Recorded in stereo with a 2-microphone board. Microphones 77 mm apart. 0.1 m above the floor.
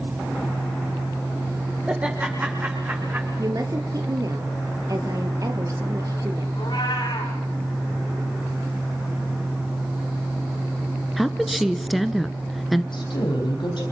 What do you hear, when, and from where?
1.9 s laughter: 15° right (ahead or behind), 4 m; by 3.3 s 25° right (ahead or behind), 5.5 m
3.4 s a woman speaking: 45° right (ahead or behind), 2.5 m
6.6 s a cat meowing: 60° left (ahead or behind), 8 m
11.2 s a woman speaking: centre (ahead or behind), 1.1 m
12.9 s a woman speaking: 70° left (ahead or behind), 5.5 m